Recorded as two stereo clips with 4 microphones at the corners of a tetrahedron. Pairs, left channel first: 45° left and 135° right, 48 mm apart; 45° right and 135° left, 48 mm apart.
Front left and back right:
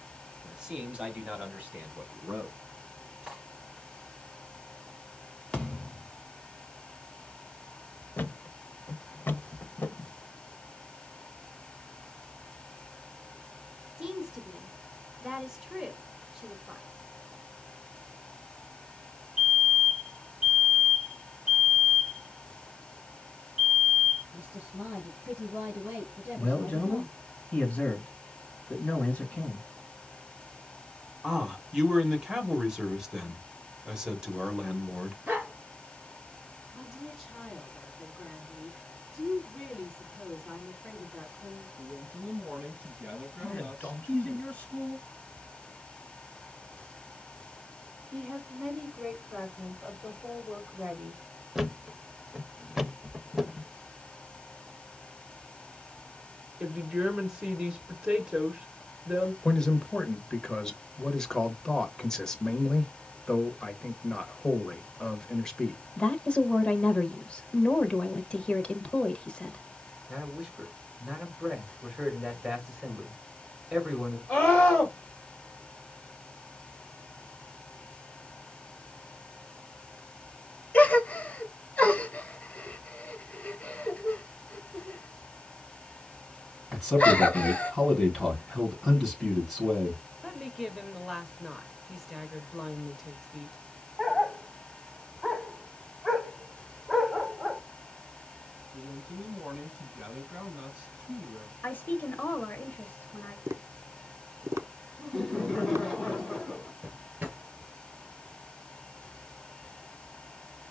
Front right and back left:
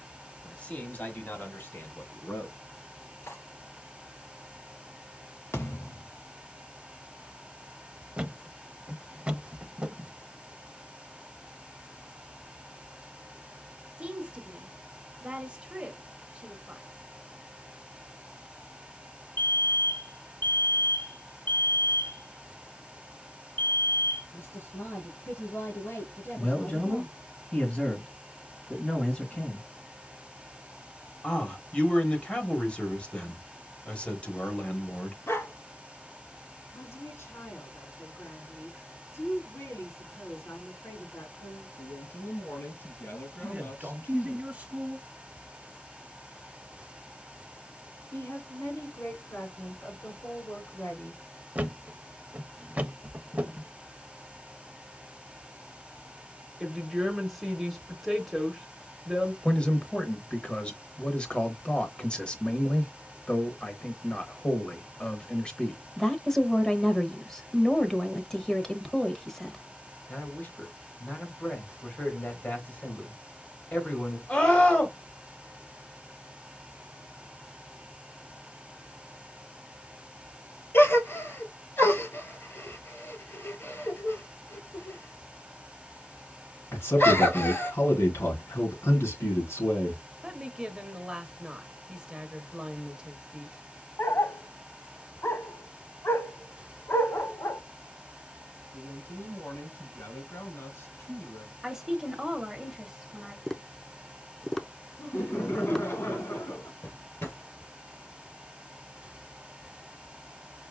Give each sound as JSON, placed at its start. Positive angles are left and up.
{"t": 0.4, "sound": "a man speaking", "azimuth_deg": -75, "distance_m": 1.0}
{"t": 3.2, "sound": "cutlery clinking", "azimuth_deg": -60, "distance_m": 3.0}
{"t": 5.5, "sound": "a thud", "azimuth_deg": -35, "distance_m": 1.4}
{"t": 8.2, "sound": "a thud", "azimuth_deg": 75, "distance_m": 0.6}
{"t": 14.0, "sound": "a woman speaking", "azimuth_deg": 165, "distance_m": 0.9}
{"t": 19.4, "sound": "a fire alarm", "azimuth_deg": -65, "distance_m": 2.5}
{"t": 24.3, "sound": "a woman speaking", "azimuth_deg": -85, "distance_m": 2.5}
{"t": 26.4, "sound": "a man speaking", "azimuth_deg": 5, "distance_m": 1.9}
{"t": 31.2, "sound": "a man speaking", "azimuth_deg": -75, "distance_m": 1.3}
{"t": 35.3, "sound": "a dog barking", "azimuth_deg": -80, "distance_m": 3.0}
{"t": 36.7, "sound": "a woman speaking", "azimuth_deg": -45, "distance_m": 3.5}
{"t": 41.8, "sound": "a man speaking", "azimuth_deg": -80, "distance_m": 3.0}
{"t": 43.4, "sound": "a man speaking", "azimuth_deg": 85, "distance_m": 1.7}
{"t": 48.1, "sound": "a woman speaking", "azimuth_deg": -45, "distance_m": 2.5}
{"t": 51.5, "sound": "a thud", "azimuth_deg": 150, "distance_m": 0.6}
{"t": 56.6, "sound": "a woman speaking", "azimuth_deg": -135, "distance_m": 1.0}
{"t": 59.4, "sound": "a man speaking", "azimuth_deg": -20, "distance_m": 0.9}
{"t": 66.0, "sound": "a woman speaking", "azimuth_deg": 15, "distance_m": 0.9}
{"t": 70.1, "sound": "a man speaking", "azimuth_deg": -70, "distance_m": 1.8}
{"t": 74.3, "sound": "a scream", "azimuth_deg": -10, "distance_m": 1.8}
{"t": 80.7, "sound": "a gasp", "azimuth_deg": -15, "distance_m": 1.4}
{"t": 86.7, "sound": "a man speaking", "azimuth_deg": -50, "distance_m": 3.5}
{"t": 90.2, "sound": "a woman speaking", "azimuth_deg": 145, "distance_m": 0.9}
{"t": 94.0, "sound": "a dog barking", "azimuth_deg": -45, "distance_m": 0.6}
{"t": 98.7, "sound": "a man speaking", "azimuth_deg": -70, "distance_m": 3.0}
{"t": 101.6, "sound": "a woman speaking", "azimuth_deg": 60, "distance_m": 1.2}
{"t": 103.5, "sound": "tapping", "azimuth_deg": -130, "distance_m": 0.5}
{"t": 105.0, "sound": "laughter", "azimuth_deg": -35, "distance_m": 2.5}
{"t": 106.8, "sound": "a drawer", "azimuth_deg": -80, "distance_m": 1.6}